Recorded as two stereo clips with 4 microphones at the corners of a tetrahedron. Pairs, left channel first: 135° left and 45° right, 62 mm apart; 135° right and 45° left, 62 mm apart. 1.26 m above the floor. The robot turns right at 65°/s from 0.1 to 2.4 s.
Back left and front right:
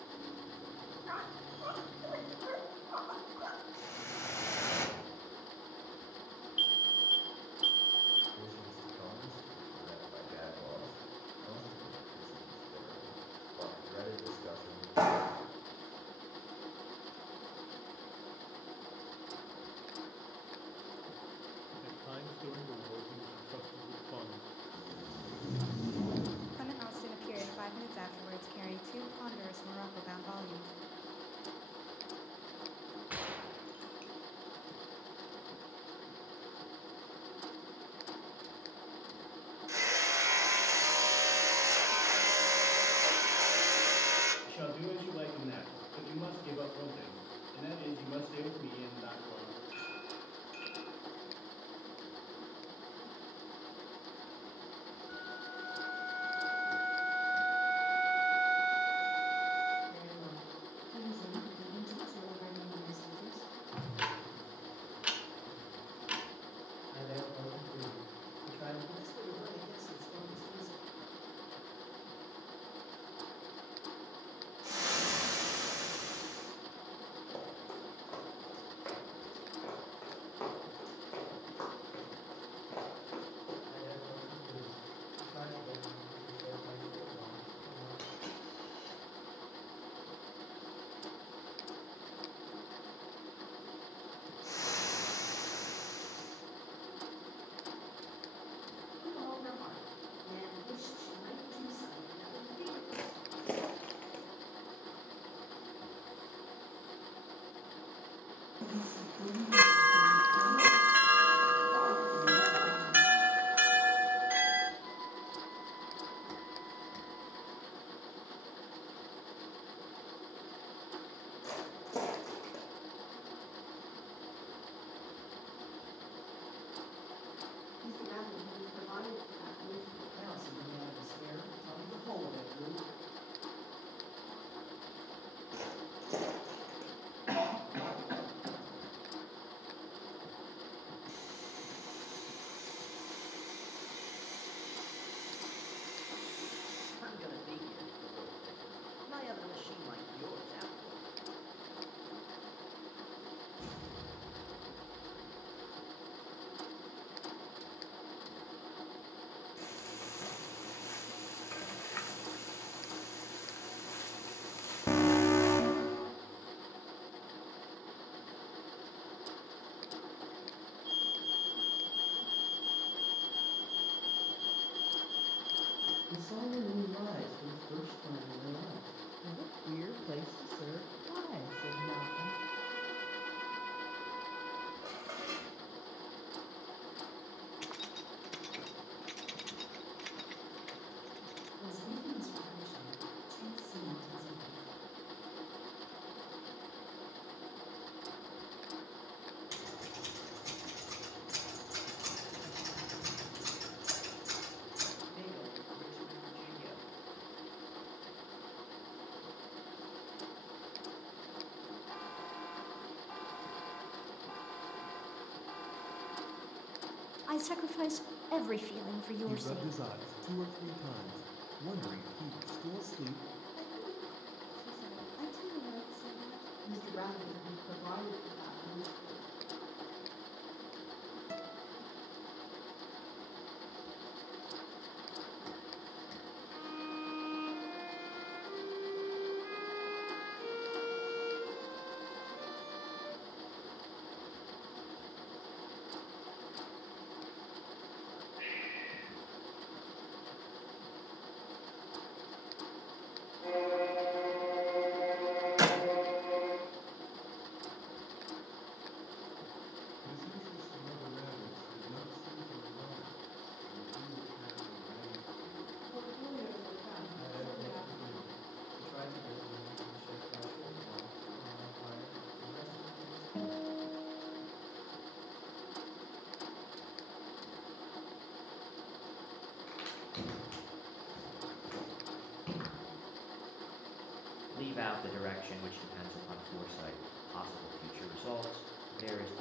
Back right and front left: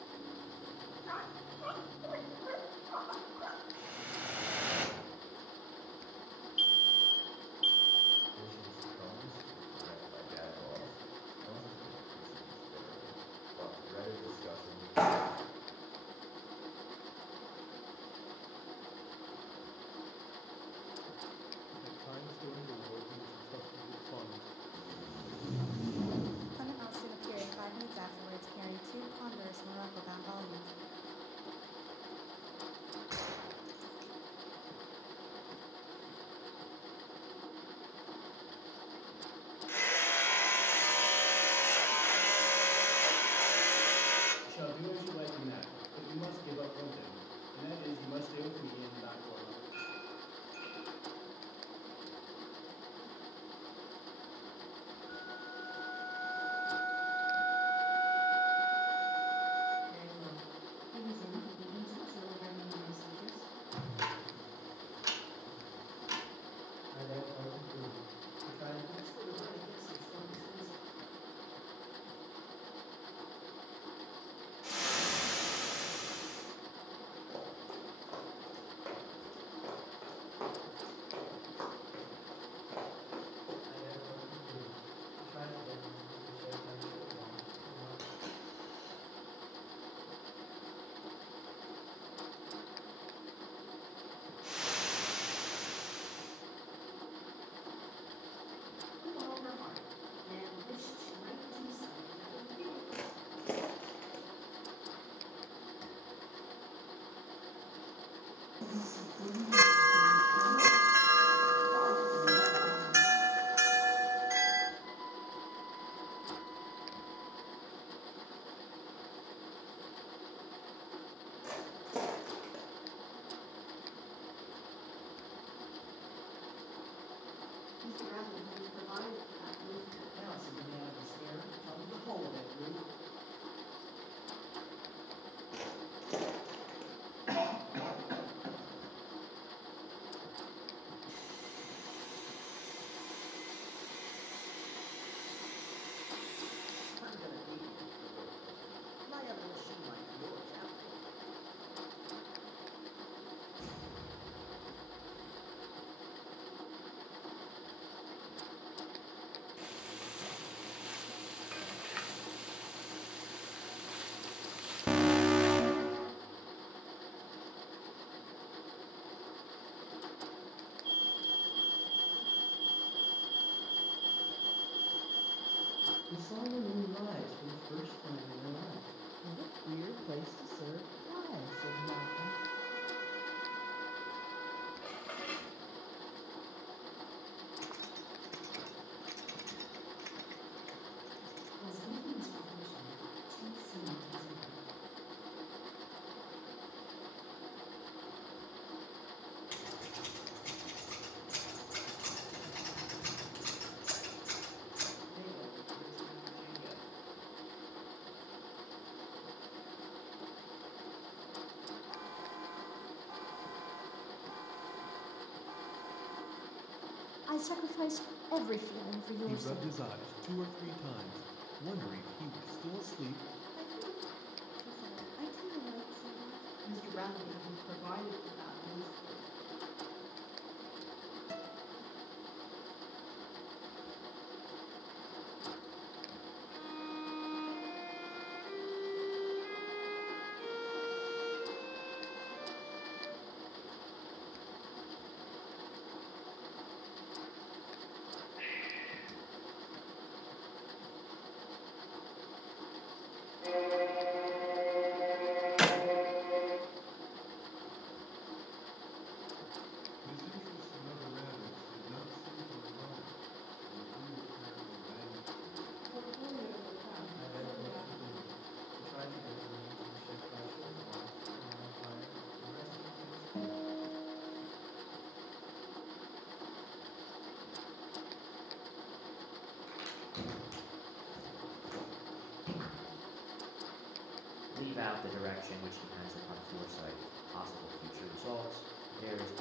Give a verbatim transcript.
Clement Austin appeared five minutes afterwards carrying two ponderous Morocco-bound volumes. You shall do as you like in that, but you must give up one thing, and that is you must stay with me in the back room. With all your heart, Nan wished she might do something that would really help. Mister Bradley, have you provided for that roof proof? Alice is the man of despair. Tell me the whole of it, Ruth. I'm gonna be here just a little bit. Just lie on a machine like yours, after all. It's all a mirage for the first time in your life. What a queer place to serve pie, said Malcolm. As if in inspiration, Ting seemed as a nymph. Mail from Richmond, Virginia. I sacrificed every feeling for your sake. He rubbed his eyes two or three times, wondering if he were still asleep. I think, she said, I too might say that. Mister Bradley, have you provided for that roof hole? His interest in other matters did not seem to revive, and the view apparently languished a little. The portfolio for the crown. I had work to do. To try to get money to the Chef by Shoulder-Box for my empire. The rest is pretty simple. Leave out the direction which depends upon foresight into possible future results. There is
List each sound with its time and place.
1.1 s a squeak: 95° right, 1.1 m; by 3.6 s 5° right, 1.1 m
3.7 s a whoosh: 105° left, 1.7 m
6.6 s a fire alarm: 15° right, 1.2 m
8.3 s a man speaking: 5° right, 2.5 m
15.0 s a clap: 45° right, 2 m
21.8 s a man speaking: 115° right, 0.7 m
24.7 s tape being pulled: 125° left, 3 m
26.6 s a woman speaking: 55° left, 0.9 m
33.1 s a gunshot: 20° left, 0.5 m
39.7 s hammering: 80° right, 0.8 m
44.5 s a man speaking: 165° right, 2.0 m
49.7 s a clink: 55° left, 3.5 m
55.1 s a flute: 145° right, 1.6 m
59.9 s a woman speaking: 120° left, 1.8 m
63.7 s ticking: 25° left, 1.4 m
66.9 s a man speaking: 30° left, 2.5 m
68.9 s a man speaking: 75° right, 4 m
74.6 s frying: 40° right, 3 m
77.3 s running footsteps: 60° left, 3.5 m; by 83.5 s 100° left, 6 m
83.6 s a man speaking: 105° left, 5.5 m
88.0 s a dropped coin: 70° left, 5 m
94.4 s frying: 125° left, 0.9 m
99.0 s a woman speaking: 105° left, 6 m
102.9 s footsteps: straight behind, 1.3 m; by 104.2 s 175° right, 1.8 m
108.6 s a chime: 10° left, 0.5 m
114.8 s a flute: 115° left, 5.5 m
121.4 s footsteps: 120° left, 3.5 m
127.8 s a woman speaking: 70° left, 4.5 m
130.2 s a man speaking: 20° right, 2.5 m
135.5 s footsteps: 45° right, 1.9 m; by 136.9 s 25° right, 2.5 m
137.3 s a cough: 5° left, 1.5 m
141.1 s sawing: 70° right, 3 m
147.0 s a man speaking: 30° left, 1.2 m
153.6 s an explosion: 90° right, 4.5 m
159.6 s frying: 115° left, 0.9 m
164.9 s an alarm: 120° left, 0.7 m
170.8 s a fire alarm: 60° right, 4.5 m
176.1 s a woman speaking: 55° right, 1.0 m
179.2 s a woman speaking: 30° left, 0.7 m
181.5 s a trumpet: 165° right, 1.6 m
184.8 s dishes clattering: 70° right, 1.5 m
187.6 s keys jangling: 40° left, 0.6 m
191.6 s a woman speaking: 85° right, 3.5 m
199.5 s scissors: 75° right, 4.5 m
205.1 s a woman speaking: 60° left, 2.5 m
211.9 s a buzzer: 60° left, 0.9 m
217.3 s a woman speaking: 135° right, 0.6 m
219.3 s a man speaking: 60° right, 0.8 m
223.5 s a woman speaking: 100° left, 1.0 m
226.6 s a woman speaking: 140° left, 1.8 m
231.3 s a guitar: 5° left, 0.6 m
236.5 s a violin: 40° right, 4 m
248.4 s breathing: 60° right, 4.5 m
253.4 s a violin: 100° left, 6.5 m
255.6 s a clap: 35° right, 0.9 m
260.0 s a man speaking: 120° left, 5.5 m
265.8 s a woman speaking: 65° left, 3.5 m
267.1 s a man speaking: 95° left, 2.5 m
273.4 s a guitar: 155° right, 1.3 m
279.7 s a crack: 70° left, 4.5 m
284.5 s a man speaking: 75° left, 1.1 m